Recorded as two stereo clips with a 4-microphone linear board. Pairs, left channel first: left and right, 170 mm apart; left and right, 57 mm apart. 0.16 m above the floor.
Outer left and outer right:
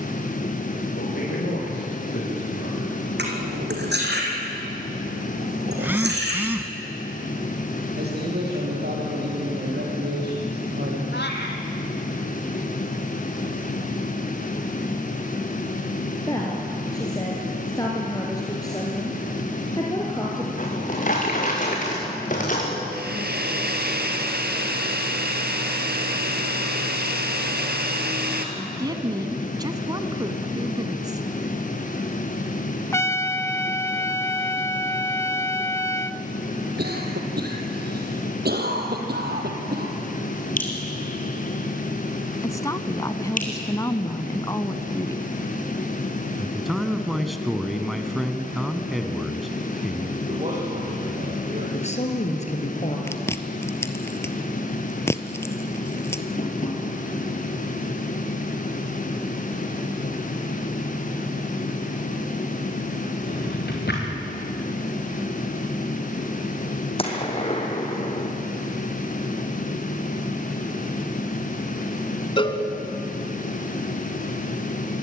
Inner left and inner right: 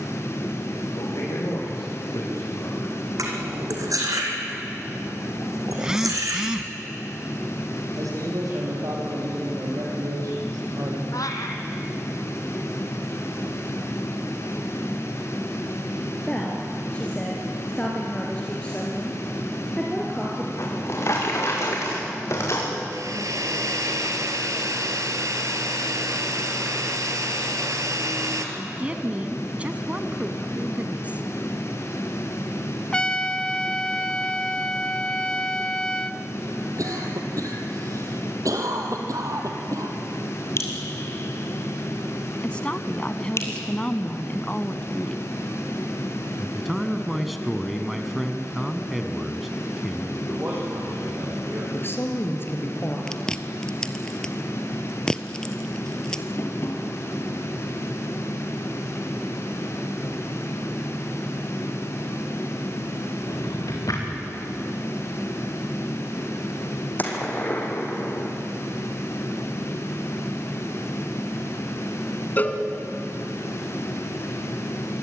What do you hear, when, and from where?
0.9 s a man speaking: 75° left (ahead or behind), 9 m
3.2 s cutlery clinking: 80° right, 5 m
5.7 s a phone buzzing: 10° right (ahead or behind), 1.0 m
8.0 s a man speaking: 75° right (ahead or behind), 7 m
11.1 s a cat meowing: 80° left, 2.5 m
16.3 s a woman speaking: 20° left (ahead or behind), 3 m
20.6 s a drawer: 50° left (ahead or behind), 7.5 m
22.9 s a hair dryer: 70° right (ahead or behind), 2.5 m
28.6 s a woman speaking: 25° right (ahead or behind), 1.5 m
32.9 s a trumpet: 15° left (ahead or behind), 0.6 m
36.8 s a cough: 70° right (ahead or behind), 4.5 m
40.6 s dripping: 55° left (ahead or behind), 4.5 m
42.4 s a woman speaking: 20° left (ahead or behind), 1.1 m
46.4 s a man speaking: centre (ahead or behind), 1.7 m
50.3 s a man speaking: 45° right (ahead or behind), 9.5 m
51.7 s a woman speaking: 40° left (ahead or behind), 4 m
53.1 s chewing: 15° left (ahead or behind), 1.0 m
56.4 s tapping: 45° left (ahead or behind), 4 m
63.3 s a drawer: 75° left (ahead or behind), 6.5 m
67.0 s a gunshot: 35° left (ahead or behind), 4 m
72.4 s a cowbell: 30° left (ahead or behind), 1.9 m